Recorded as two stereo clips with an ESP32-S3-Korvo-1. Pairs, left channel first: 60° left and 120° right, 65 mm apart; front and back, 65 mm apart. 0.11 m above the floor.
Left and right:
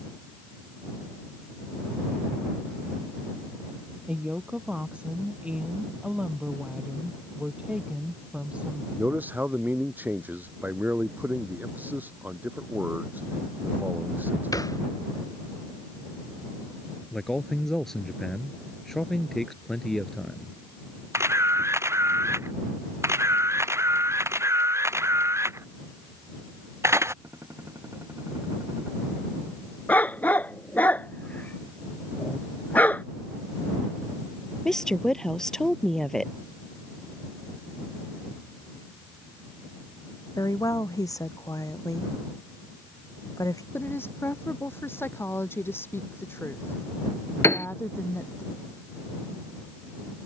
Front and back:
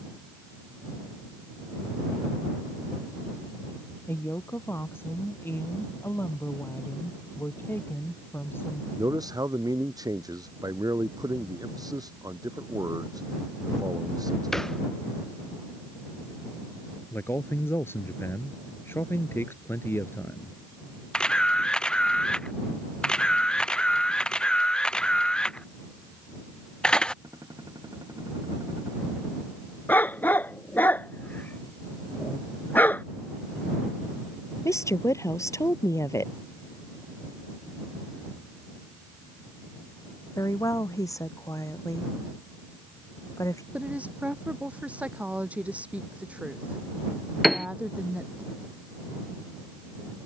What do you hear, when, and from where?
4.1 s a woman speaking: 50° right
9.0 s a man speaking: straight behind
14.5 s a thud: 85° left
17.1 s a man speaking: 20° right
21.1 s a camera shutter: 75° right
27.2 s a gunshot: 165° right
29.9 s a dog barking: 25° left
34.6 s a woman speaking: 20° right
40.4 s a woman speaking: 30° left
43.7 s a woman speaking: 110° left
47.4 s a piano: 90° left